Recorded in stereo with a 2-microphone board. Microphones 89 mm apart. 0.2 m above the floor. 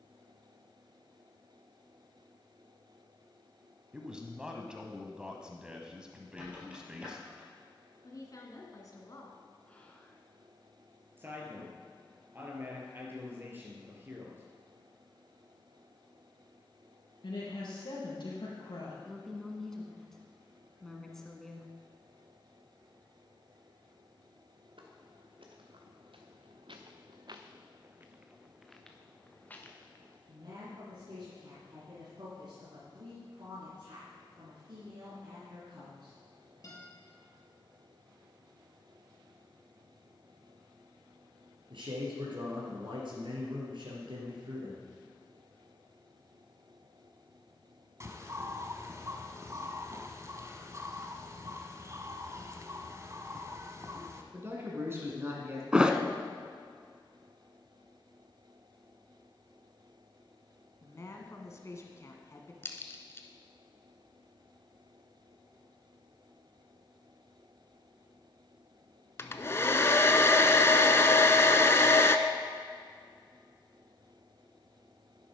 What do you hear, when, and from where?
3.9 s a man speaking: 10° right (ahead or behind), 1.0 m
6.4 s a squeak: 15° right (ahead or behind), 4 m
8.0 s a woman speaking: 40° left (ahead or behind), 2.5 m
9.7 s whispering: 15° left (ahead or behind), 1.8 m
11.2 s a man speaking: 25° right (ahead or behind), 3.5 m
17.2 s a woman speaking: 70° left (ahead or behind), 4.5 m
19.1 s a woman speaking: 5° left (ahead or behind), 1.9 m
24.8 s footsteps: 75° right (ahead or behind), 2.5 m; by 30.2 s 25° left (ahead or behind), 2 m
30.3 s a woman speaking: 55° right (ahead or behind), 3 m
36.6 s a guitar: 40° left (ahead or behind), 5.5 m
41.7 s a man speaking: 70° right (ahead or behind), 3.5 m
48.0 s a bird: 35° right (ahead or behind), 1.1 m
54.3 s a man speaking: 30° right (ahead or behind), 2 m
55.7 s a thud: 10° right (ahead or behind), 0.8 m
60.8 s a woman speaking: 35° left (ahead or behind), 1.7 m
62.6 s a crack: 30° left (ahead or behind), 1.1 m
69.2 s a hair dryer: 30° left (ahead or behind), 0.7 m